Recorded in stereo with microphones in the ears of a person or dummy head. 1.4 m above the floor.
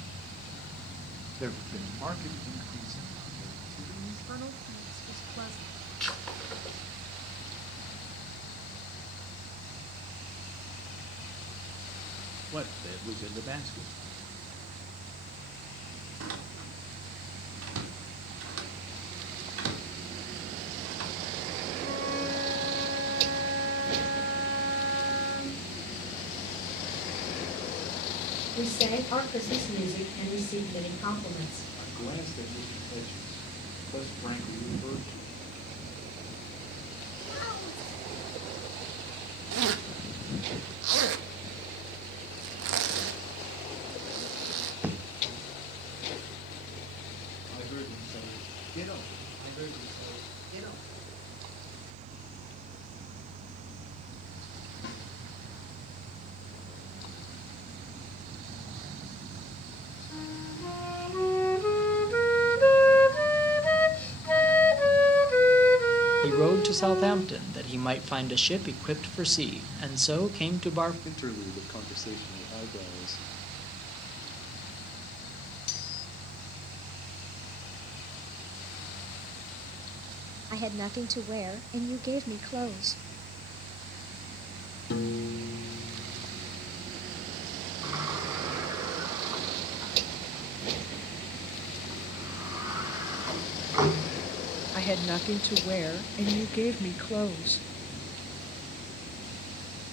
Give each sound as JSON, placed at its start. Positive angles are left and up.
{"t": 1.4, "sound": "a man speaking", "side_deg": 0, "distance_m": 1.4}
{"t": 4.3, "sound": "a woman speaking", "side_deg": -80, "distance_m": 1.1}
{"t": 6.0, "sound": "breaking glass", "side_deg": 5, "distance_m": 6.5}
{"t": 12.5, "sound": "a man speaking", "side_deg": -20, "distance_m": 1.3}
{"t": 16.2, "sound": "a door slam", "side_deg": -85, "distance_m": 3.5}
{"t": 21.8, "sound": "a flute", "side_deg": -55, "distance_m": 5.0}
{"t": 28.6, "sound": "a woman speaking", "side_deg": 25, "distance_m": 4.5}
{"t": 31.8, "sound": "a man speaking", "side_deg": 30, "distance_m": 4.0}
{"t": 37.2, "sound": "a child speaking", "side_deg": 85, "distance_m": 2.0}
{"t": 39.5, "sound": "a zipper", "side_deg": -75, "distance_m": 1.5}
{"t": 44.8, "sound": "an explosion", "side_deg": -10, "distance_m": 1.7}
{"t": 47.5, "sound": "a man speaking", "side_deg": 40, "distance_m": 2.0}
{"t": 49.4, "sound": "a man speaking", "side_deg": -85, "distance_m": 5.0}
{"t": 54.8, "sound": "a snare drum", "side_deg": 70, "distance_m": 2.0}
{"t": 60.1, "sound": "a flute", "side_deg": 10, "distance_m": 2.0}
{"t": 66.2, "sound": "a man speaking", "side_deg": 0, "distance_m": 1.2}
{"t": 71.0, "sound": "a man speaking", "side_deg": 20, "distance_m": 1.7}
{"t": 75.7, "sound": "cutlery clinking", "side_deg": 60, "distance_m": 1.2}
{"t": 80.5, "sound": "a woman speaking", "side_deg": -20, "distance_m": 0.7}
{"t": 84.9, "sound": "a piano", "side_deg": 65, "distance_m": 1.1}
{"t": 87.8, "sound": "a sliding door", "side_deg": -15, "distance_m": 5.0}
{"t": 94.7, "sound": "a woman speaking", "side_deg": 10, "distance_m": 0.8}